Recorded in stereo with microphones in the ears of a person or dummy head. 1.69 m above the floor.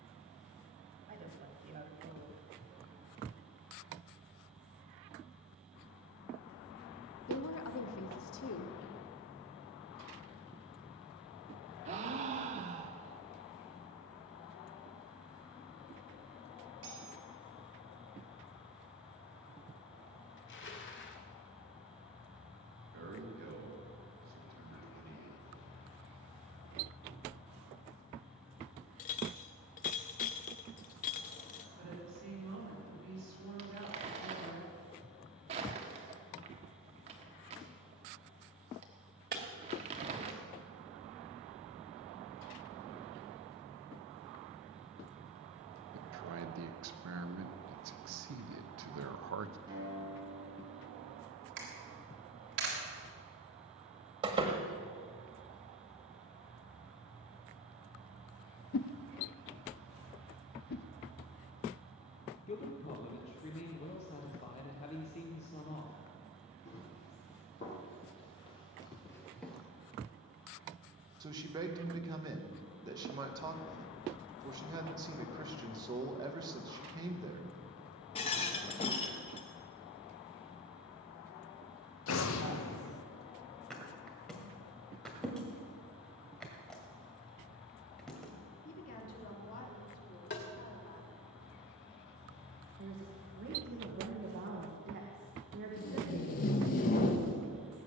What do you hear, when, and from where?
1.1 s a woman speaking: 40° right (ahead or behind), 1.4 m
7.3 s a woman speaking: 80° left, 1.1 m
11.8 s a gasp: 40° right (ahead or behind), 0.9 m
16.8 s cutlery clinking: 75° right (ahead or behind), 4.5 m
20.4 s crushing: 60° left (ahead or behind), 1.3 m
22.9 s a man speaking: 55° right (ahead or behind), 3.5 m
29.0 s a clink: 40° left (ahead or behind), 0.8 m
31.8 s a woman speaking: 55° right (ahead or behind), 7.5 m
33.6 s crumpling: 35° right (ahead or behind), 1.5 m
39.3 s breaking glass: 50° right (ahead or behind), 2 m
45.9 s a man speaking: 80° right, 1.0 m
49.7 s a guitar: 25° right (ahead or behind), 5 m
51.6 s a camera shutter: 60° right (ahead or behind), 3.5 m
54.2 s a door slam: 25° right (ahead or behind), 1.6 m
58.7 s a whoosh: 50° left (ahead or behind), 0.6 m
62.5 s a man speaking: 35° left (ahead or behind), 1.4 m
66.7 s running footsteps: 40° left (ahead or behind), 5 m; by 69.6 s centre (ahead or behind), 1.6 m
71.2 s a man speaking: 20° right (ahead or behind), 1.6 m
78.2 s a rattle: 30° left (ahead or behind), 1.0 m
82.1 s an explosion: 80° left, 1.0 m
83.7 s a thud: 5° left (ahead or behind), 1.9 m
88.7 s a woman speaking: 45° left (ahead or behind), 3 m
90.3 s tapping: 55° left (ahead or behind), 2 m
92.8 s a woman speaking: 55° right (ahead or behind), 2 m
95.8 s tape being pulled: 45° left (ahead or behind), 1.2 m